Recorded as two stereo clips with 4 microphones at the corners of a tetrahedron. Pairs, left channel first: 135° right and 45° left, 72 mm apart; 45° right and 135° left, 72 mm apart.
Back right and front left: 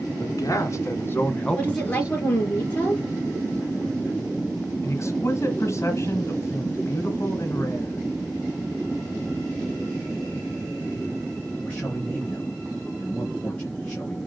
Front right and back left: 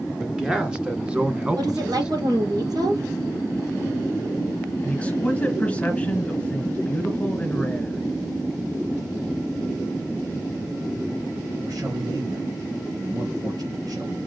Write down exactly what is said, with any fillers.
aghast at his own helplessness. What is it like when we read them? The exquisite perception of things beautiful and rare. What shall we name them? What fortune shall we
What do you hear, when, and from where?
0.2 s a man speaking: 150° right, 2 m; by 2.1 s 80° left, 1.3 m
1.6 s a woman speaking: 160° left, 4.5 m
4.8 s a man speaking: 110° right, 1.7 m
11.6 s a man speaking: 155° left, 3 m